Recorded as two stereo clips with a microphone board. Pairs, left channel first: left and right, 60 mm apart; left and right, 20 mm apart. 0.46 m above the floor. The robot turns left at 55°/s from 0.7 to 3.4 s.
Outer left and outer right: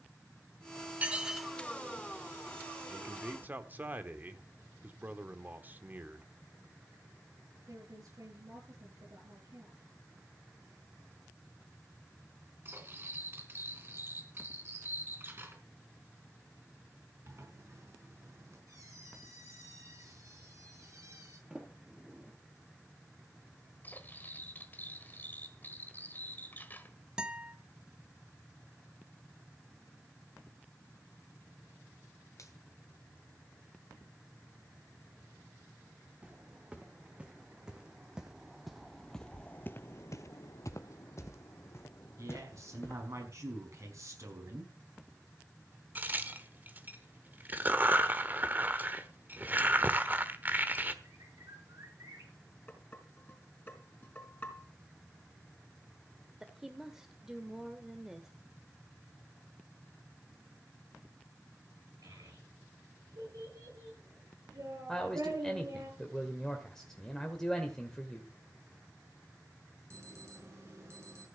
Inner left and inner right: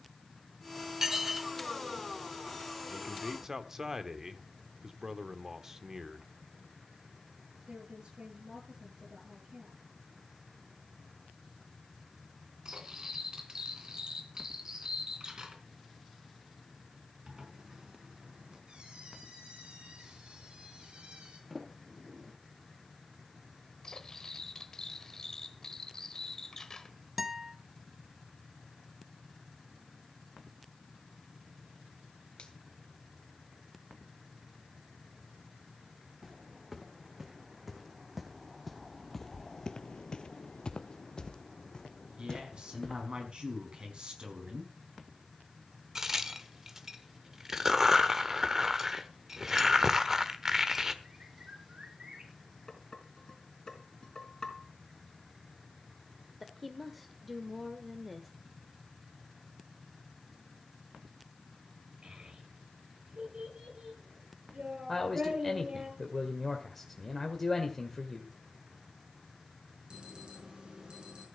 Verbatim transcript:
He competes outside A. His brother-in-law sneered. There have been strange moccasins about my camp. Yes, and have my jewel case stolen. But he must do more than this. I always do anything that William York asks me, and I will do anything for you.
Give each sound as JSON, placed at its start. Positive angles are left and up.
{"t": 1.0, "sound": "dishes clattering", "side_deg": -25, "distance_m": 1.4}
{"t": 2.9, "sound": "a man speaking", "side_deg": -25, "distance_m": 1.2}
{"t": 7.7, "sound": "a woman speaking", "side_deg": -80, "distance_m": 9.5}
{"t": 12.7, "sound": "cutlery clinking", "side_deg": -40, "distance_m": 3.0}
{"t": 17.3, "sound": "a zipper", "side_deg": -55, "distance_m": 5.0}
{"t": 18.7, "sound": "a squeak", "side_deg": -70, "distance_m": 6.0}
{"t": 21.5, "sound": "a sliding door", "side_deg": -15, "distance_m": 3.0}
{"t": 23.8, "sound": "cutlery clinking", "side_deg": 30, "distance_m": 1.3}
{"t": 27.2, "sound": "a guitar", "side_deg": -15, "distance_m": 0.9}
{"t": 32.4, "sound": "a finger snap", "side_deg": 65, "distance_m": 2.5}
{"t": 36.2, "sound": "footsteps", "side_deg": -20, "distance_m": 3.0}
{"t": 42.2, "sound": "a woman speaking", "side_deg": -60, "distance_m": 5.0}
{"t": 46.0, "sound": "a crack", "side_deg": -30, "distance_m": 1.1}
{"t": 51.0, "sound": "a bird", "side_deg": -75, "distance_m": 5.5}
{"t": 52.7, "sound": "dishes clattering", "side_deg": 30, "distance_m": 3.5}
{"t": 56.4, "sound": "a woman speaking", "side_deg": -5, "distance_m": 1.3}
{"t": 62.0, "sound": "a child speaking", "side_deg": -85, "distance_m": 8.0}
{"t": 64.9, "sound": "a man speaking", "side_deg": 10, "distance_m": 1.6}
{"t": 69.9, "sound": "an alarm", "side_deg": -55, "distance_m": 5.5}